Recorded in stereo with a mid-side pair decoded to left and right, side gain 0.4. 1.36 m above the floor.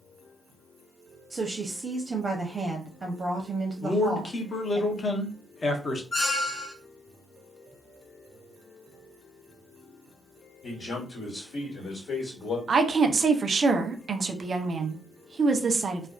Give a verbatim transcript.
So she seized him by the hand and brought him into the Lord hall. Lord Keeper Littleton, after he jumped to his feet and his face glowed. I can't say for sure, answered the young man. He was this side of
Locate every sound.
1.3 s a woman speaking: 30° right, 0.6 m
3.8 s a man speaking: 40° left, 0.7 m
6.1 s a squeak: 40° left, 0.9 m
10.6 s a man speaking: 65° left, 1.5 m
12.7 s a woman speaking: 45° right, 0.6 m